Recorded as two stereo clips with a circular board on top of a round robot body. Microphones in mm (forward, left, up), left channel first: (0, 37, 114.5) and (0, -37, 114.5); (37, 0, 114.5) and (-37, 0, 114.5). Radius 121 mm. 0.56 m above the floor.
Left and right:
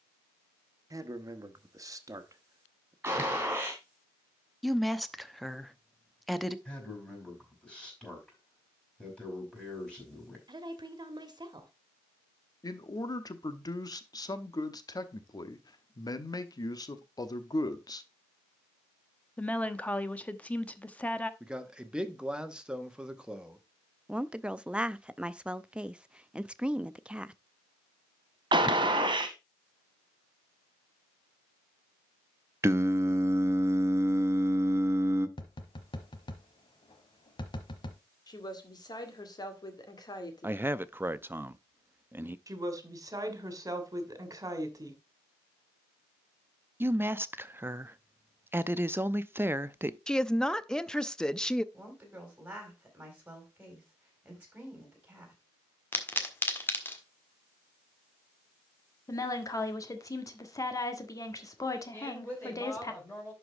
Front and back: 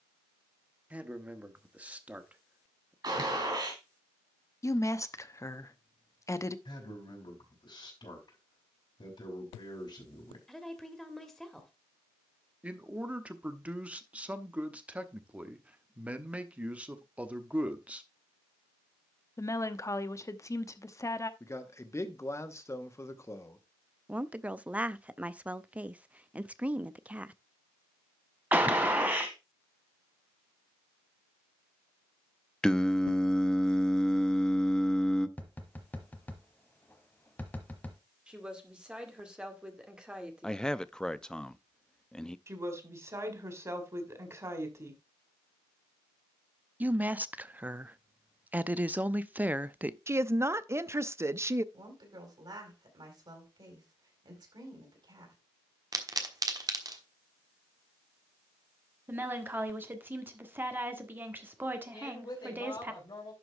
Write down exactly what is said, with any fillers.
had remembered with a start. You masked her. Added. Had remembered with a start that there were bears in the ring. How did I bring it on myself? In order to produce some goods technically, men make use of other goods. The melancholy which had seemed to the sad eye. We got a big Gladstone for the clothes. Won't the girls laugh at my swelled face and scream at the cat? She was beside herself with anxiety. I have it, cried Tom. And he. She was beside herself with anxiety. You masked her, and it is only fair that. She is not interested. She. Won't the girls laugh at my swelled face and scream at the cat? The melancholy which had seemed to the sad eyes of the anxious boy to hang for days past.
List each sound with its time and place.
0.9 s a man speaking: 115° right, 1.4 m
3.0 s a gunshot: 150° right, 4 m
4.6 s a woman speaking: straight ahead, 0.9 m
6.7 s a man speaking: 15° left, 5 m
10.5 s a woman speaking: 85° right, 1.5 m
12.6 s a man speaking: 110° left, 1.1 m
19.4 s a woman speaking: 25° left, 1.0 m
21.4 s a man speaking: 20° right, 1.3 m
24.1 s a woman speaking: 145° right, 0.6 m
28.5 s a gunshot: 110° right, 0.7 m
32.6 s singing: 75° right, 0.9 m
35.4 s tapping: 70° left, 1.0 m
38.3 s a woman speaking: 105° left, 2 m
40.4 s a man speaking: 70° right, 0.6 m
42.5 s a woman speaking: 130° right, 2.5 m
46.8 s a woman speaking: 125° right, 0.7 m
50.1 s a woman speaking: 165° left, 0.7 m
51.7 s a woman speaking: 160° right, 4.5 m
55.9 s a pop: 150° left, 1.6 m
59.1 s a woman speaking: 120° left, 1.8 m
61.9 s a woman speaking: 25° left, 4 m